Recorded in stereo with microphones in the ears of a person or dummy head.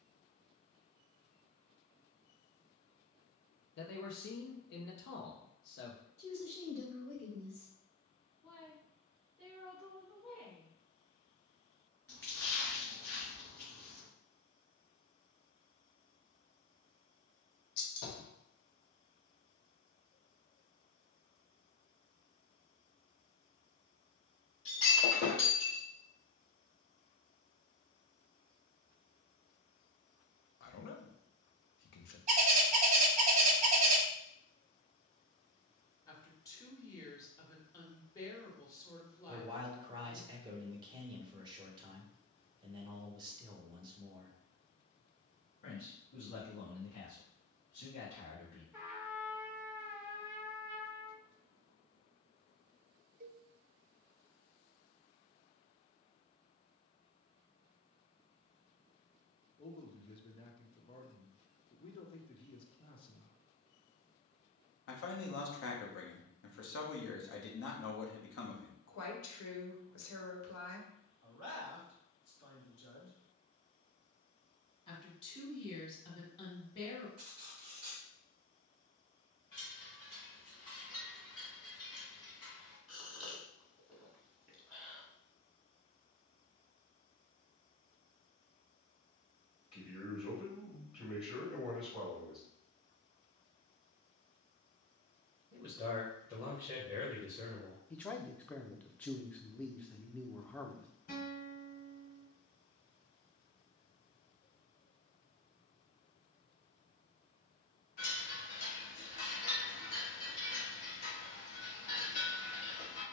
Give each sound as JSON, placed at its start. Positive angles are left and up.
{"t": 3.8, "sound": "a man speaking", "side_deg": 55, "distance_m": 0.5}
{"t": 6.2, "sound": "a woman speaking", "side_deg": 40, "distance_m": 1.5}
{"t": 8.4, "sound": "a woman speaking", "side_deg": 40, "distance_m": 1.7}
{"t": 12.1, "sound": "a splash", "side_deg": 15, "distance_m": 1.8}
{"t": 17.8, "sound": "a gunshot", "side_deg": 55, "distance_m": 0.8}
{"t": 24.6, "sound": "breaking glass", "side_deg": 30, "distance_m": 1.9}
{"t": 30.6, "sound": "a man speaking", "side_deg": 55, "distance_m": 0.7}
{"t": 32.3, "sound": "a bird", "side_deg": -40, "distance_m": 0.8}
{"t": 36.1, "sound": "a woman speaking", "side_deg": 15, "distance_m": 1.1}
{"t": 39.3, "sound": "a man speaking", "side_deg": -30, "distance_m": 0.9}
{"t": 45.6, "sound": "a man speaking", "side_deg": 45, "distance_m": 1.6}
{"t": 48.7, "sound": "a trumpet", "side_deg": -10, "distance_m": 1.0}
{"t": 53.2, "sound": "a cowbell", "side_deg": -40, "distance_m": 0.5}
{"t": 59.6, "sound": "a man speaking", "side_deg": 25, "distance_m": 0.9}
{"t": 64.9, "sound": "a man speaking", "side_deg": 65, "distance_m": 1.0}
{"t": 68.9, "sound": "a woman speaking", "side_deg": 80, "distance_m": 1.2}
{"t": 71.2, "sound": "a man speaking", "side_deg": 60, "distance_m": 1.5}
{"t": 74.9, "sound": "a woman speaking", "side_deg": 15, "distance_m": 1.4}
{"t": 77.2, "sound": "cutlery clinking", "side_deg": -30, "distance_m": 0.6}
{"t": 79.5, "sound": "a chime", "side_deg": 25, "distance_m": 2.0}
{"t": 82.9, "sound": "a gasp", "side_deg": 0, "distance_m": 1.5}
{"t": 89.7, "sound": "a man speaking", "side_deg": 30, "distance_m": 1.9}
{"t": 95.5, "sound": "a man speaking", "side_deg": 20, "distance_m": 1.2}
{"t": 97.9, "sound": "a man speaking", "side_deg": 5, "distance_m": 0.5}
{"t": 101.1, "sound": "a guitar", "side_deg": 45, "distance_m": 2.0}
{"t": 108.0, "sound": "a chime", "side_deg": 55, "distance_m": 1.7}